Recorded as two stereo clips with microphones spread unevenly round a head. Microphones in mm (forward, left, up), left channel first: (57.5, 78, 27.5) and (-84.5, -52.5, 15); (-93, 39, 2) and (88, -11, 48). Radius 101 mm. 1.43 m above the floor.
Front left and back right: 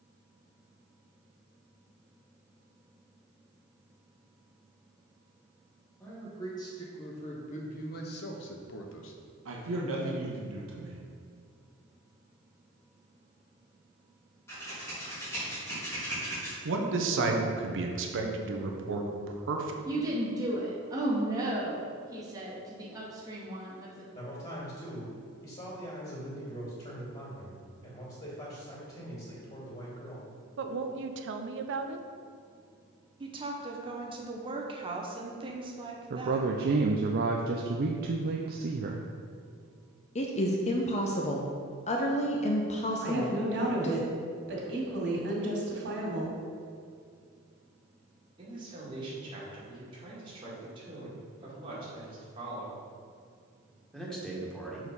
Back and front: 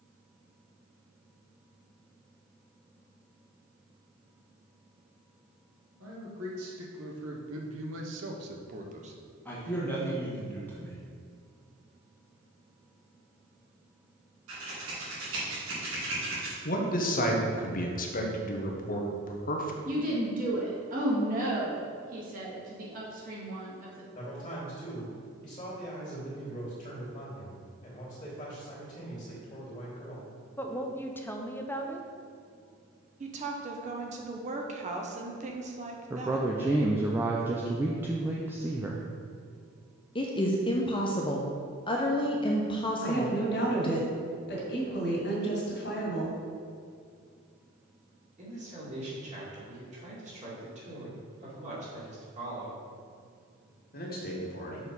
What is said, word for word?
I'm a great stickler for a good view myself, said Porthos. I fear nothing you can do to me. What disciple could be expected to report You perfectly? didn't do it. Oh no, he said to the upstream one of the Several times, too, he saw the eyes of Lindy Groves turned upon him, and once they flashed simultaneously toward the white girl. But won't you tell me about it? He talked of going to the workhouse and things like Her brother that. James arrived just a week too late to see her. It is impossible, utterly I have impossible. no doubt of it, but equally unjustifiable. In this foundation chapter, we have tried to strike the tone of much that is to follow. The next day at the party,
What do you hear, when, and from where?
6.0 s a man speaking: 35° right, 1.7 m; by 9.2 s 45° left, 1.0 m
9.4 s a man speaking: 110° right, 1.3 m
14.5 s scissors: 35° right, 2.5 m
16.6 s a man speaking: 155° right, 1.0 m
19.9 s a woman speaking: 65° right, 2 m
24.1 s a man speaking: 100° left, 2.5 m
30.6 s a woman speaking: 120° right, 0.7 m
33.2 s a woman speaking: 75° right, 1.0 m
36.1 s a man speaking: 100° right, 0.5 m
40.1 s a woman speaking: 100° left, 0.7 m
43.0 s a woman speaking: 165° right, 2.5 m
48.4 s a man speaking: 70° right, 2.5 m
53.9 s a man speaking: 130° left, 1.7 m